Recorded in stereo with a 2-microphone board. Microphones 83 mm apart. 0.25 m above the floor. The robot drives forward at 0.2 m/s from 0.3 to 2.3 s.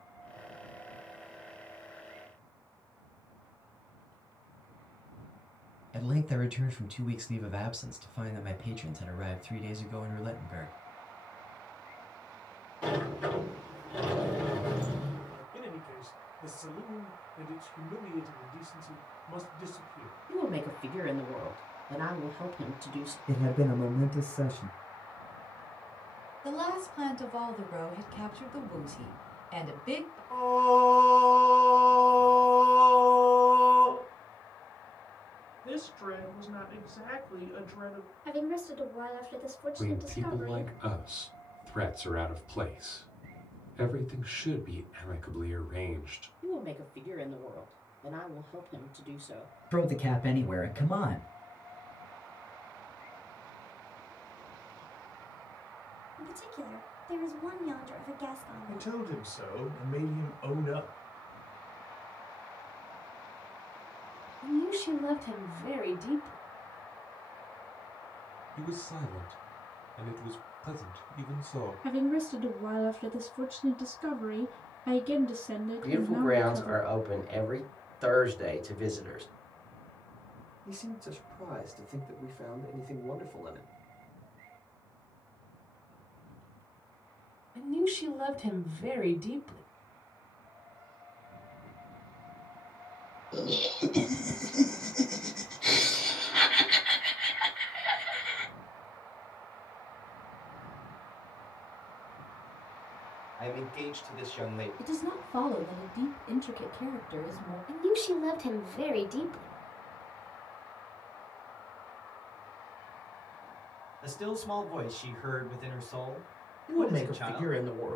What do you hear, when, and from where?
5.9 s a man speaking: 10° right (ahead or behind), 1.0 m
12.8 s a sliding door: 15° left (ahead or behind), 2.5 m
15.5 s a man speaking: 5° left (ahead or behind), 1.6 m
20.3 s a woman speaking: 25° right (ahead or behind), 1.7 m
23.3 s a man speaking: 20° left (ahead or behind), 1.2 m
26.4 s a woman speaking: 10° left (ahead or behind), 1.3 m
30.3 s singing: 20° left (ahead or behind), 1.9 m
35.6 s a woman speaking: 20° left (ahead or behind), 1.8 m
38.2 s a woman speaking: 20° right (ahead or behind), 2.5 m
39.8 s a man speaking: 15° right (ahead or behind), 2.5 m
46.4 s a woman speaking: 25° right (ahead or behind), 2.5 m
49.7 s a man speaking: 20° left (ahead or behind), 1.0 m
56.2 s a woman speaking: 30° right (ahead or behind), 1.2 m
58.7 s a man speaking: 30° left (ahead or behind), 1.3 m
64.4 s a woman speaking: 30° left (ahead or behind), 1.7 m
68.6 s a man speaking: 20° left (ahead or behind), 0.9 m
71.8 s a woman speaking: 25° right (ahead or behind), 2.5 m
75.8 s a man speaking: 5° right (ahead or behind), 1.6 m
80.7 s a man speaking: 5° right (ahead or behind), 2.5 m
87.5 s a woman speaking: 25° right (ahead or behind), 1.6 m
93.3 s laughter: 5° left (ahead or behind), 0.9 m
103.4 s a man speaking: 15° left (ahead or behind), 1.8 m
104.8 s a woman speaking: 35° left (ahead or behind), 1.7 m
107.7 s a woman speaking: 5° right (ahead or behind), 1.4 m
114.0 s a man speaking: 10° left (ahead or behind), 2 m
116.7 s a woman speaking: 10° left (ahead or behind), 2.5 m